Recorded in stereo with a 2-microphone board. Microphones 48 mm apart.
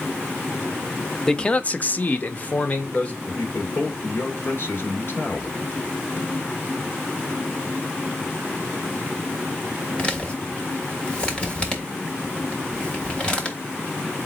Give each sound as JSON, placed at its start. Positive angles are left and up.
{"t": 1.3, "sound": "a man speaking", "side_deg": 15, "distance_m": 0.5}
{"t": 3.3, "sound": "a man speaking", "side_deg": 50, "distance_m": 2.5}
{"t": 10.0, "sound": "a man speaking", "side_deg": 20, "distance_m": 1.5}